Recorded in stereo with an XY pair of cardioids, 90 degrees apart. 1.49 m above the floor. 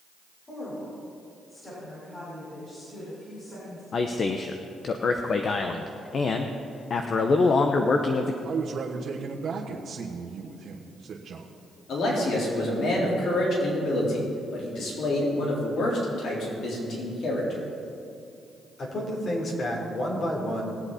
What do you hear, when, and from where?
0.5 s a woman speaking: 25° left, 4.5 m; by 3.8 s 35° left, 6 m
3.9 s a man speaking: 50° left, 0.8 m
8.4 s a man speaking: 60° right, 1.4 m
11.9 s a man speaking: 70° left, 4 m
18.8 s a man speaking: 55° left, 3.5 m